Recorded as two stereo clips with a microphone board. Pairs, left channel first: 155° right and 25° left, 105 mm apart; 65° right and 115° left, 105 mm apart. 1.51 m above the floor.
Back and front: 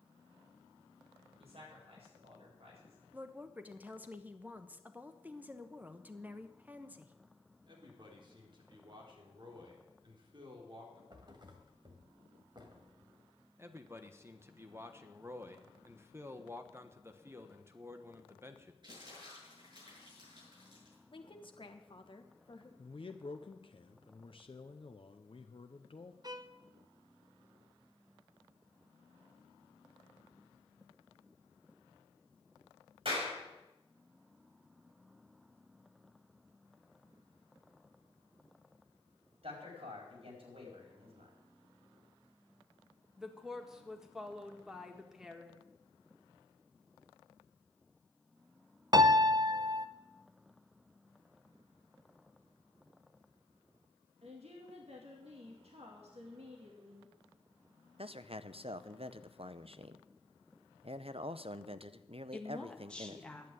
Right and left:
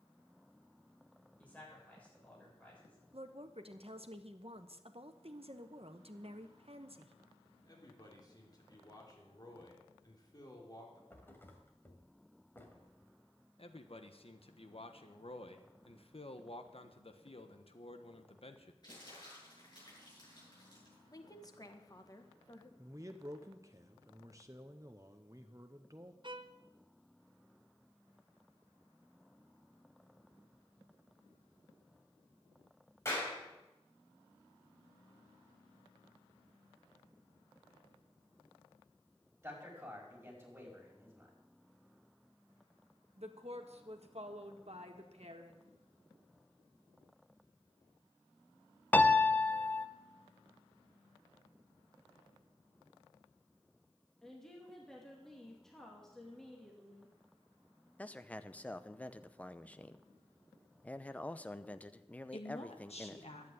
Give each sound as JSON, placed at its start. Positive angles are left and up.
{"t": 1.4, "sound": "a man speaking", "azimuth_deg": 10, "distance_m": 6.5}
{"t": 3.1, "sound": "a woman speaking", "azimuth_deg": 95, "distance_m": 1.1}
{"t": 7.7, "sound": "a man speaking", "azimuth_deg": -15, "distance_m": 3.5}
{"t": 11.1, "sound": "a thud", "azimuth_deg": -5, "distance_m": 2.0}
{"t": 13.6, "sound": "a man speaking", "azimuth_deg": -45, "distance_m": 1.2}
{"t": 18.8, "sound": "crumpling", "azimuth_deg": -15, "distance_m": 8.0}
{"t": 21.1, "sound": "a woman speaking", "azimuth_deg": -120, "distance_m": 1.5}
{"t": 22.8, "sound": "a man speaking", "azimuth_deg": 170, "distance_m": 0.7}
{"t": 26.2, "sound": "a violin", "azimuth_deg": 70, "distance_m": 0.7}
{"t": 33.0, "sound": "a clap", "azimuth_deg": -5, "distance_m": 5.5}
{"t": 39.4, "sound": "a man speaking", "azimuth_deg": 40, "distance_m": 5.0}
{"t": 43.2, "sound": "a woman speaking", "azimuth_deg": 105, "distance_m": 1.7}
{"t": 48.9, "sound": "a piano", "azimuth_deg": 0, "distance_m": 0.6}
{"t": 54.2, "sound": "a woman speaking", "azimuth_deg": 20, "distance_m": 2.5}
{"t": 58.0, "sound": "a man speaking", "azimuth_deg": 10, "distance_m": 0.7}
{"t": 62.3, "sound": "a woman speaking", "azimuth_deg": -75, "distance_m": 1.9}